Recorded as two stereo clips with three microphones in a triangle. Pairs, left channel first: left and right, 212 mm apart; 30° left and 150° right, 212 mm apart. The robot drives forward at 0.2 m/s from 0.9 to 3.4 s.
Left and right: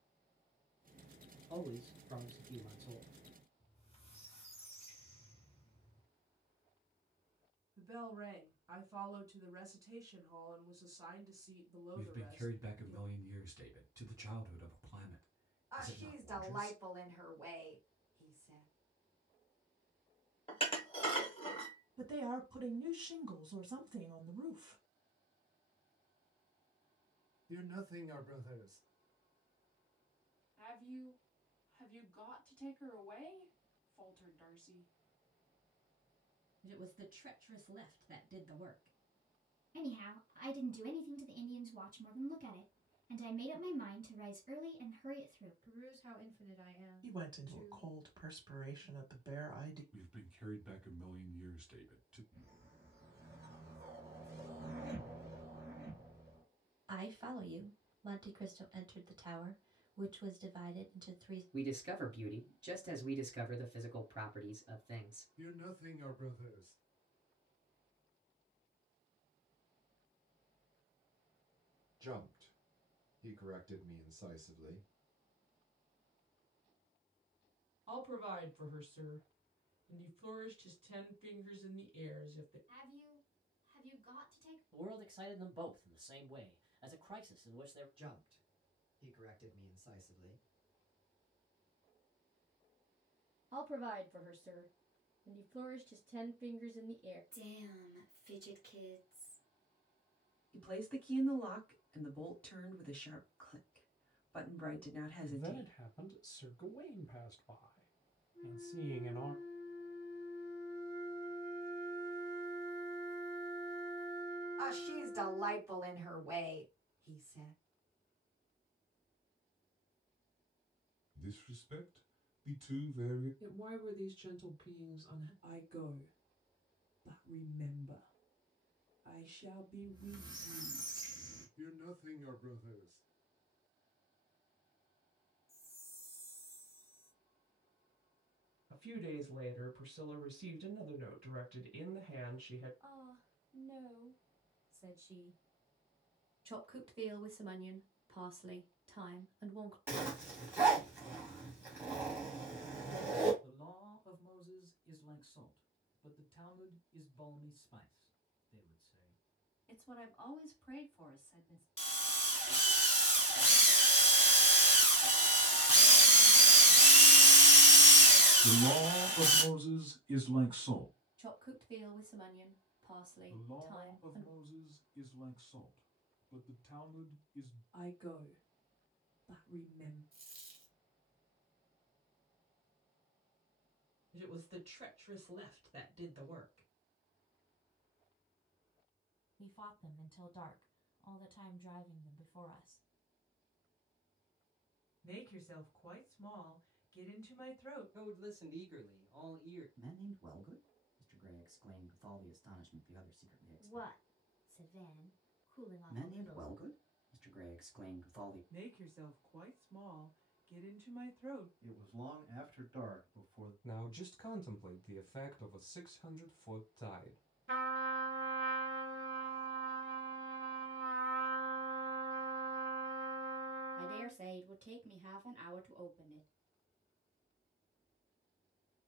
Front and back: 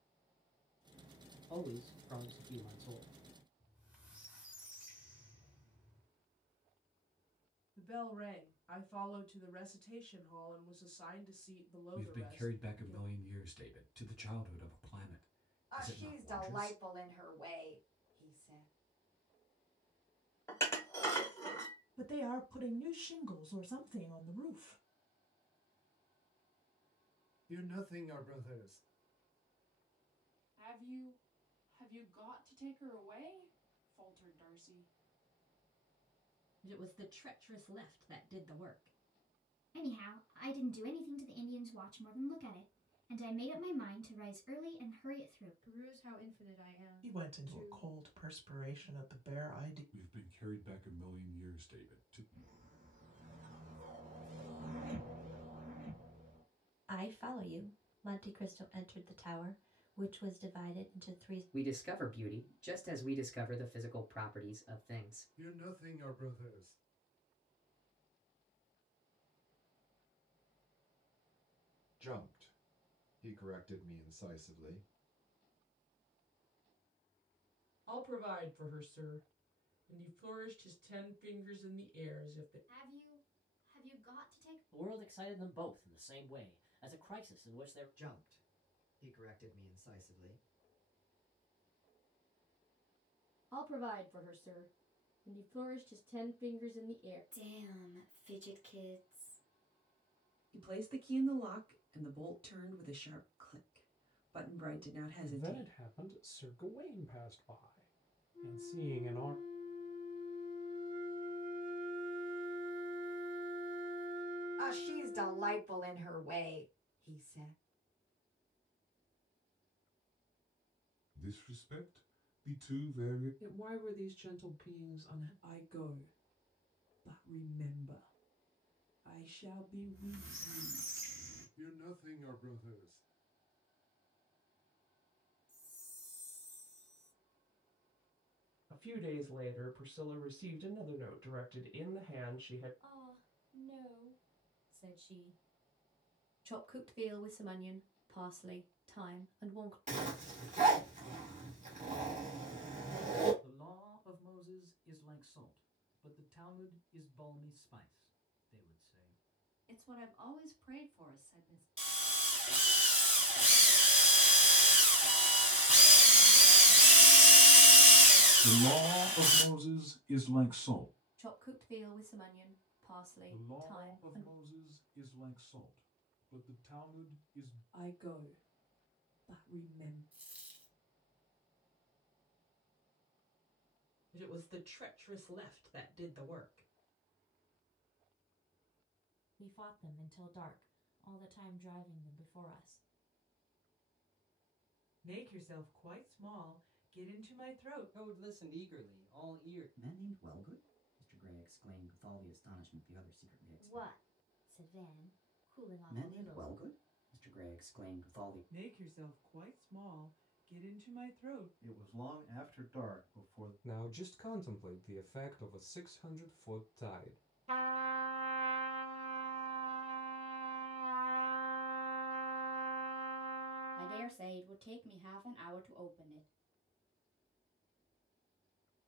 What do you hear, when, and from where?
1.5 s a man speaking: 65° right, 1.5 m; by 3.1 s 85° right, 1.4 m
3.6 s a squeak: 130° left, 1.0 m
7.8 s a woman speaking: 50° right, 1.1 m
11.9 s a man speaking: 60° right, 1.5 m
15.7 s a woman speaking: 140° right, 1.5 m
20.5 s dishes clattering: 90° left, 0.7 m
22.0 s a woman speaking: 70° right, 1.1 m
27.5 s a man speaking: 65° right, 1.0 m
30.6 s a woman speaking: 165° left, 1.5 m
36.6 s a woman speaking: 90° right, 1.9 m
39.7 s a woman speaking: 85° right, 1.9 m
45.6 s a woman speaking: 125° right, 1.4 m
47.0 s a woman speaking: 135° right, 1.0 m
49.9 s a man speaking: 170° right, 1.1 m
52.3 s a whoosh: 110° right, 1.0 m
56.9 s a woman speaking: 85° right, 1.1 m
61.5 s a man speaking: 65° right, 1.7 m
65.4 s a man speaking: 130° right, 1.8 m
72.0 s a man speaking: 80° right, 0.9 m
77.9 s a woman speaking: 140° right, 2 m
82.7 s a woman speaking: 140° right, 1.9 m
84.7 s a man speaking: 80° right, 1.0 m
88.0 s a man speaking: 140° right, 2 m
93.5 s a woman speaking: 75° right, 1.2 m
97.3 s a woman speaking: 105° right, 1.6 m
100.5 s a woman speaking: 170° left, 1.4 m
105.2 s a man speaking: 70° left, 1.0 m
108.3 s a flute: 65° left, 0.6 m
114.6 s a woman speaking: 155° right, 1.9 m
121.2 s a man speaking: 130° right, 2.0 m
123.4 s a woman speaking: 140° right, 1.8 m
125.4 s a woman speaking: 125° right, 1.8 m
129.8 s a squeak: 160° right, 0.7 m
131.6 s a man speaking: 105° right, 1.4 m
135.5 s a chime: 20° left, 0.7 m
138.7 s a woman speaking: 80° right, 1.7 m
142.8 s a woman speaking: 145° right, 1.0 m
146.4 s a woman speaking: 115° right, 1.2 m
149.9 s a zipper: 160° right, 1.3 m
153.4 s a man speaking: 130° left, 1.1 m
159.7 s a woman speaking: 165° left, 1.3 m
161.8 s a drill: 150° left, 1.1 m
168.4 s a man speaking: 85° right, 1.6 m
171.2 s a woman speaking: 95° right, 1.5 m
173.3 s a man speaking: 150° left, 1.1 m
177.7 s a woman speaking: 120° right, 1.6 m
180.1 s a dropped coin: 70° right, 0.8 m
184.1 s a woman speaking: 120° right, 1.9 m
189.4 s a woman speaking: 60° left, 1.0 m
195.0 s a woman speaking: 160° left, 1.5 m
197.9 s a man speaking: 135° right, 0.9 m
199.8 s a man speaking: 155° right, 1.7 m
203.6 s a woman speaking: 130° left, 1.5 m
205.9 s a man speaking: 170° right, 1.6 m
208.5 s a woman speaking: 165° right, 1.2 m
211.6 s a man speaking: 95° right, 1.3 m
213.6 s a man speaking: 65° left, 1.0 m
217.5 s a trumpet: 90° right, 0.7 m
223.8 s a woman speaking: 110° right, 1.2 m